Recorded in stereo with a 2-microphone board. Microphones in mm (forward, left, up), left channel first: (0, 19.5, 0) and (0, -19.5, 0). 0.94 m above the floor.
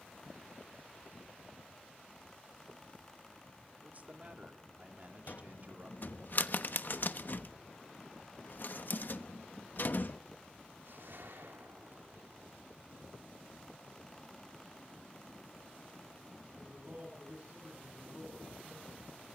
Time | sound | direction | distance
3.8 | a man speaking | 45° right (ahead or behind) | 3 m
5.3 | a cupboard door | 55° left (ahead or behind) | 1.1 m
10.8 | a whoosh | 70° right (ahead or behind) | 3 m
16.6 | a man speaking | 50° right (ahead or behind) | 10 m